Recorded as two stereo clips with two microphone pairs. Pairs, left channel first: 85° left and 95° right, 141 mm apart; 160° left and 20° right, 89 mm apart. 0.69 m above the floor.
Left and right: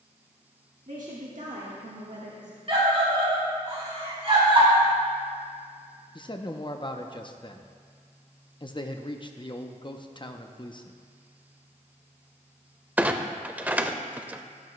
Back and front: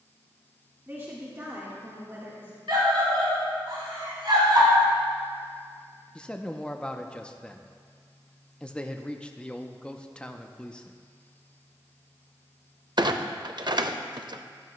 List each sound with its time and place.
0.9 s a woman speaking: 85° right, 1.4 m
2.7 s a scream: 50° right, 2.5 m
6.2 s a man speaking: 85° left, 0.6 m
13.0 s a clunk: 20° right, 0.5 m